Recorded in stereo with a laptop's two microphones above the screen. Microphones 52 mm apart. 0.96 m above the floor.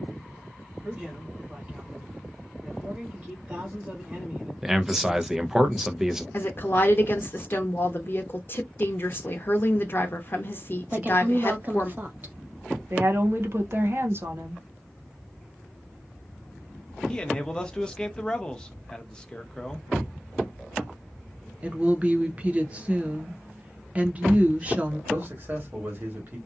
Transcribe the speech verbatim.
To emphasize the importance of these. As it collided against the stone wall, the vehicle tipped dangerously, hurling the driver from his seat like to dive head for. They had only to put their hands on him. He enabled us to escape the rebels, added the Scarecrow. It will be repeated soon, and you shall. So successful was his appeal.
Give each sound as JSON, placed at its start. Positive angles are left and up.
{"t": 0.8, "sound": "a man speaking", "side_deg": -20, "distance_m": 1.3}
{"t": 4.6, "sound": "a man speaking", "side_deg": -5, "distance_m": 0.6}
{"t": 6.3, "sound": "a woman speaking", "side_deg": 45, "distance_m": 0.9}
{"t": 10.9, "sound": "a woman speaking", "side_deg": -35, "distance_m": 1.2}
{"t": 12.9, "sound": "a woman speaking", "side_deg": -50, "distance_m": 0.6}
{"t": 17.1, "sound": "a man speaking", "side_deg": 15, "distance_m": 0.8}
{"t": 21.6, "sound": "a woman speaking", "side_deg": -25, "distance_m": 0.5}
{"t": 25.1, "sound": "a man speaking", "side_deg": -40, "distance_m": 1.2}